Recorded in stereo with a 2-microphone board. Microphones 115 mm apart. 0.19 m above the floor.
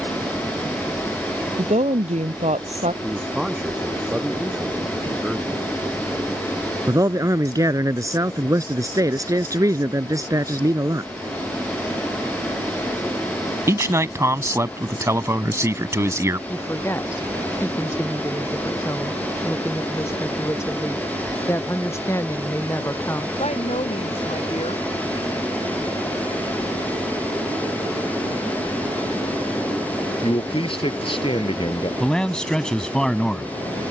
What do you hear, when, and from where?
1.6 s a woman speaking: 75° right (ahead or behind)
3.0 s a man speaking: 5° right (ahead or behind)
6.9 s a man speaking: 30° right (ahead or behind)
13.7 s a man speaking: 25° right (ahead or behind)
16.5 s a woman speaking: 25° left (ahead or behind)
23.4 s a woman speaking: 65° left (ahead or behind)
30.2 s a man speaking: 50° left (ahead or behind)
32.0 s a man speaking: 5° left (ahead or behind)